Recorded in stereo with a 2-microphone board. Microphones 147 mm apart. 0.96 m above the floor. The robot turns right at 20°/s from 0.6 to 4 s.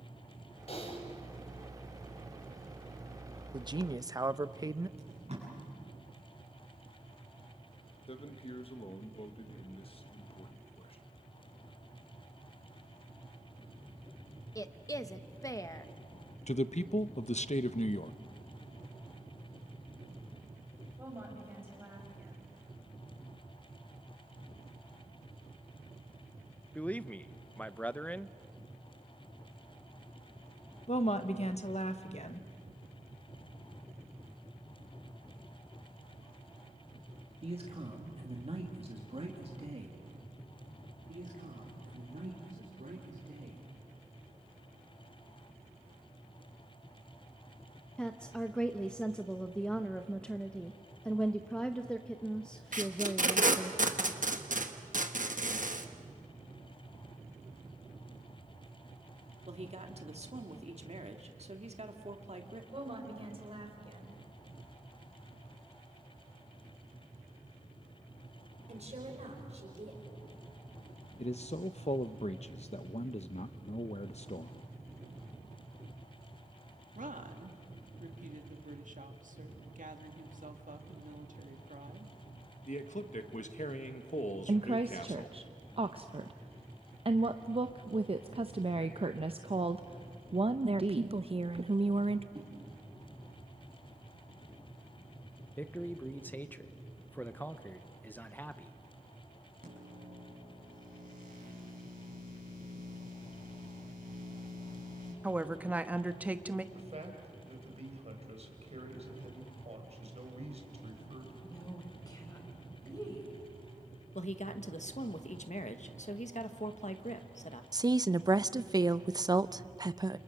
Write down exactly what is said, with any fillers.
The genius, however, paid me. Seven ears alone voted in this important question. It isn't fair. To the people of the state of New York. Beaumont began to laugh again. Believe me, my brethren. Beaumont began to laugh again. He is calm, and the night is as bright as day. He is calm, and the night is as bright as day. Cats are greatly sensible of the honor of maternity, and when deprived of their kittens, feel very restless. Well, he got into the swim with each marriage, so he's got a four-ply grip. Beaumont began to laugh again. And sure enough, she did. It is so full of breaches that one does not know where to store. Ron, repeated the British officer, gathering himself up in military pride. The ecliptic was carrying coals in Christ Church, Oxford, and what the book, with its customary curtness, called one There are D. people here in whom you are in. Victory breeds hatred, for the conquered is unhappy. However, can I undertake to make... The fact that the bee huntress carries a heavy paunch is no reason to refer to. No, it cannot be. Well, he got into the swim with each marriage, so he's got a four-ply grip, said I. Season a breast of veal with salt, pepper,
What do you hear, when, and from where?
0.7 s typing on a keyboard: 45° left (ahead or behind), 3.5 m; by 1.0 s 40° left (ahead or behind), 3.5 m
3.5 s a man speaking: 35° right (ahead or behind), 0.6 m; by 4.9 s 25° right (ahead or behind), 0.6 m
5.0 s tape being pulled: 45° right (ahead or behind), 7.5 m
8.1 s a man speaking: 40° left (ahead or behind), 1.3 m
14.6 s a woman speaking: 25° left (ahead or behind), 1.0 m
16.5 s a man speaking: 50° left (ahead or behind), 0.6 m
21.0 s a woman speaking: 15° right (ahead or behind), 6.5 m
26.8 s a man speaking: 10° left (ahead or behind), 0.5 m
30.9 s a woman speaking: 50° left (ahead or behind), 1.2 m
37.4 s a man speaking: 45° right (ahead or behind), 2 m
41.1 s a man speaking: 60° right (ahead or behind), 3 m
48.0 s a woman speaking: 5° left (ahead or behind), 0.7 m
52.7 s tape being pulled: 60° right (ahead or behind), 1.4 m
59.5 s a woman speaking: 50° right (ahead or behind), 1.7 m
62.7 s a woman speaking: 40° right (ahead or behind), 4 m
68.7 s a woman speaking: 50° right (ahead or behind), 5 m
71.2 s a man speaking: 50° left (ahead or behind), 0.5 m
77.0 s a woman speaking: 65° right (ahead or behind), 2 m
82.7 s a man speaking: 55° left (ahead or behind), 1.4 m
84.5 s a woman speaking: 40° right (ahead or behind), 0.7 m
90.6 s a woman speaking: 40° right (ahead or behind), 0.7 m
92.3 s a whoosh: 35° right (ahead or behind), 4.5 m
95.6 s a man speaking: 10° left (ahead or behind), 0.8 m
99.6 s a microwave: 80° right, 6 m
105.2 s a woman speaking: 10° right (ahead or behind), 1.0 m
106.7 s a man speaking: 45° right (ahead or behind), 4 m
111.4 s a woman speaking: 25° left (ahead or behind), 4.5 m
114.2 s a woman speaking: 55° left (ahead or behind), 1.3 m
117.7 s a woman speaking: 25° right (ahead or behind), 0.6 m